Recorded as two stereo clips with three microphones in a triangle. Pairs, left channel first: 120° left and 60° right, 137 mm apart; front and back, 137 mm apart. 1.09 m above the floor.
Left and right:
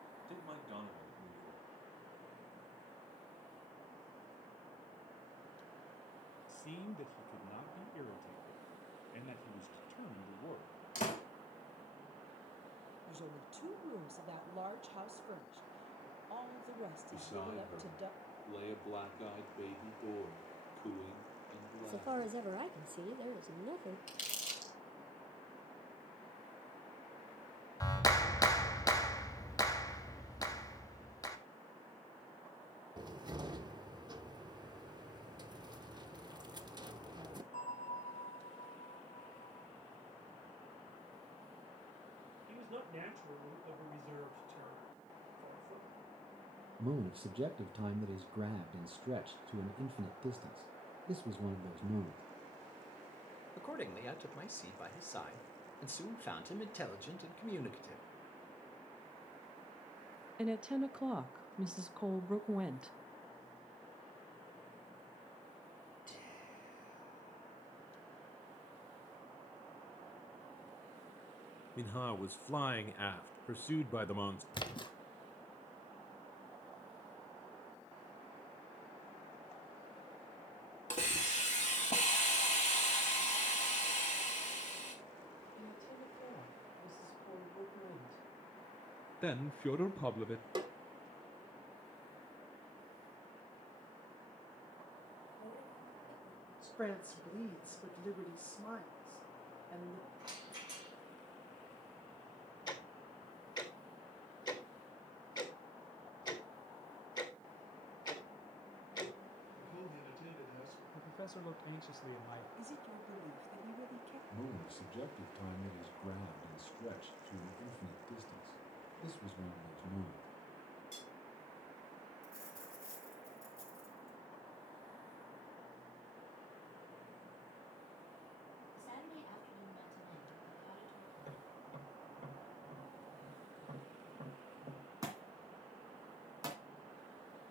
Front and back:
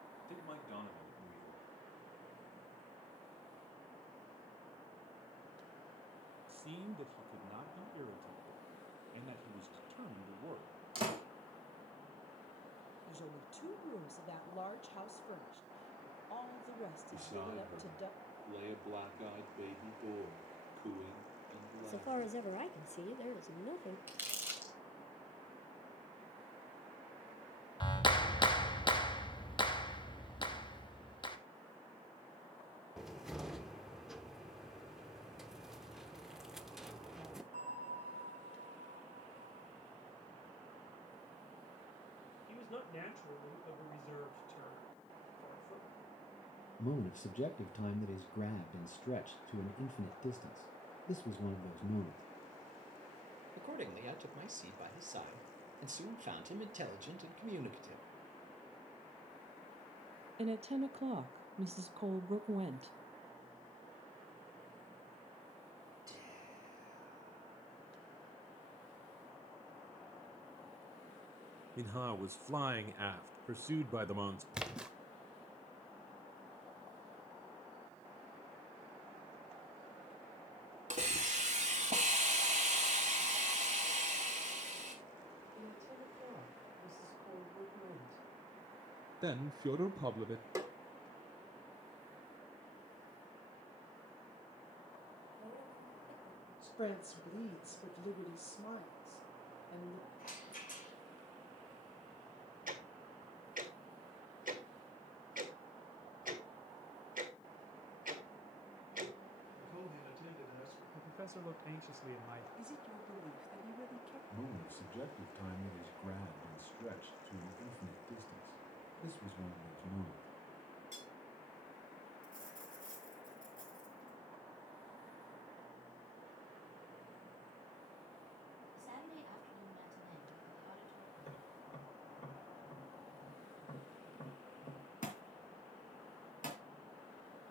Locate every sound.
0.3 s a man speaking: 20° right, 2.5 m
6.5 s a man speaking: 135° left, 1.0 m
10.9 s a door slam: 130° left, 4 m
13.1 s a woman speaking: 30° right, 1.1 m
17.1 s a man speaking: 155° left, 2.5 m
21.8 s a woman speaking: 20° right, 0.8 m
24.1 s crumpling: 105° left, 2.5 m
27.8 s a clap: 55° left, 1.1 m
33.0 s a cupboard door: 95° right, 0.8 m
37.5 s a bell: 145° left, 6.5 m
42.5 s a man speaking: 30° right, 3.5 m
46.8 s a man speaking: 15° right, 0.9 m
53.6 s a man speaking: 165° right, 1.4 m
60.4 s a woman speaking: 145° right, 0.9 m
66.1 s whispering: 120° left, 8 m
71.8 s a man speaking: 160° left, 0.6 m
74.5 s a splash: 100° left, 1.0 m
80.9 s a hiss: 150° left, 2.5 m
85.5 s a woman speaking: 115° left, 6 m
89.2 s a man speaking: 170° right, 0.6 m
90.5 s a snare drum: 115° right, 1.3 m
95.4 s a woman speaking: 130° left, 8 m
96.8 s a woman speaking: 40° left, 3 m
100.2 s a rattle: straight ahead, 4 m
102.7 s ticking: straight behind, 1.8 m
109.5 s a man speaking: 130° left, 7 m
110.9 s a man speaking: 130° left, 0.8 m
112.6 s a woman speaking: 95° right, 1.6 m
114.3 s a man speaking: 75° left, 2 m
120.9 s cutlery clinking: 150° left, 6 m
122.2 s a dropped coin: 5° left, 5 m
128.8 s a woman speaking: 150° left, 7 m
131.2 s tapping: 30° right, 3.5 m
135.0 s a thud: straight ahead, 3 m